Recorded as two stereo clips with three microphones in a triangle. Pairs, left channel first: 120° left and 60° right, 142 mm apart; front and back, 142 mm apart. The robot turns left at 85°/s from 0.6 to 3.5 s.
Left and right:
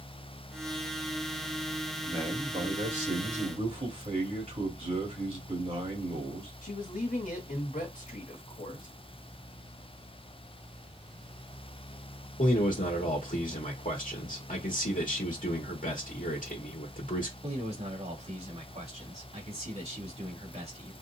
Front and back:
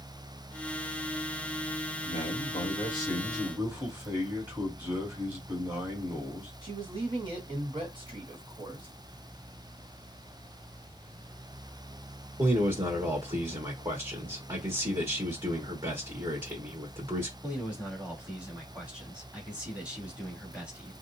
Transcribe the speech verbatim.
Then, by their sins and willful failure to observe his benign laws... She was leaving it in Brett Street, of course. Lena was not at all pleased in my questions. I could see that she was doing her best to irritate me with the brusque... Lena was not at all pleased in my questions. I could see that she was doing her best to...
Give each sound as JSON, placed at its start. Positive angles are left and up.
{"t": 2.0, "sound": "a man speaking", "azimuth_deg": 20, "distance_m": 3.5}
{"t": 6.6, "sound": "a man speaking", "azimuth_deg": 125, "distance_m": 1.7}
{"t": 12.4, "sound": "a man speaking", "azimuth_deg": 120, "distance_m": 1.5}
{"t": 17.4, "sound": "a man speaking", "azimuth_deg": -100, "distance_m": 3.0}